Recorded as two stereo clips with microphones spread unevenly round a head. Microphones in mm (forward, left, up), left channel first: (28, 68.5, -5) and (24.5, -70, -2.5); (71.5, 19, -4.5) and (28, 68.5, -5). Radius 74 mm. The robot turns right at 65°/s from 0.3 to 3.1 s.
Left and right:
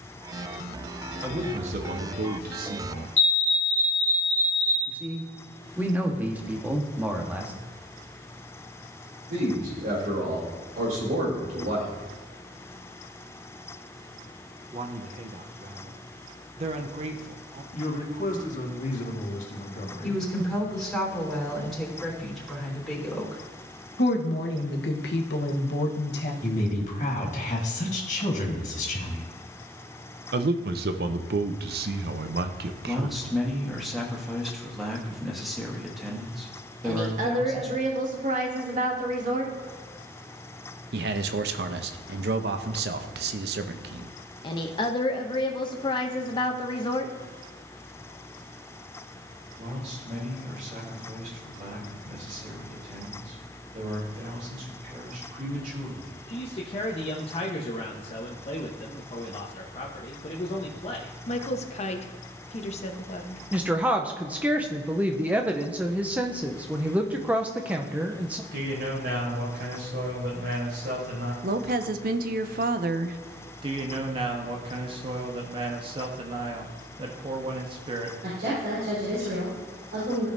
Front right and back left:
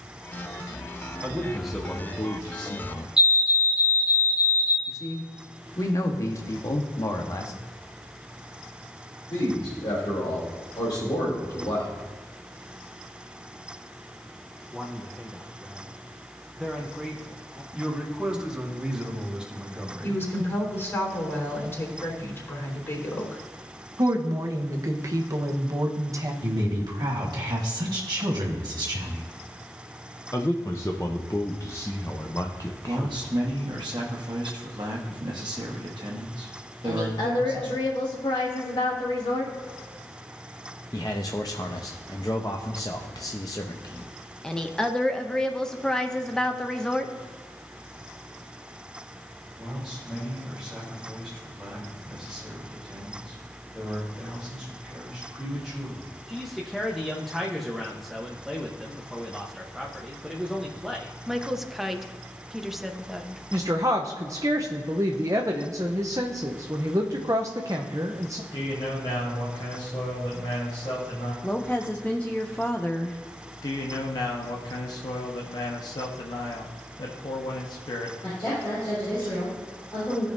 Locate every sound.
1.2 s a man speaking: 170° right, 1.1 m; by 3.1 s 50° right, 1.1 m
3.2 s a fire alarm: 55° left, 1.5 m
4.9 s a man speaking: 15° right, 1.3 m
9.3 s a man speaking: 75° right, 3 m
14.7 s a man speaking: 140° right, 0.8 m
17.7 s a man speaking: 55° left, 2.0 m
20.0 s a woman speaking: straight ahead, 3.5 m
24.0 s a woman speaking: 95° left, 1.1 m
26.4 s a woman speaking: 135° left, 1.6 m
30.3 s a man speaking: 125° right, 0.6 m
32.9 s a man speaking: straight behind, 1.3 m
36.8 s a woman speaking: 60° right, 1.9 m
40.9 s a man speaking: 110° right, 0.7 m
44.4 s a woman speaking: 30° left, 0.6 m
49.6 s a man speaking: 140° right, 3 m
56.3 s a man speaking: 40° left, 1.0 m
61.3 s a woman speaking: 45° left, 1.0 m
63.5 s a woman speaking: 175° right, 0.6 m
68.5 s a man speaking: 100° right, 3.5 m
71.4 s a woman speaking: 130° right, 0.5 m
73.6 s a man speaking: 40° right, 1.0 m
78.2 s a woman speaking: 115° right, 4 m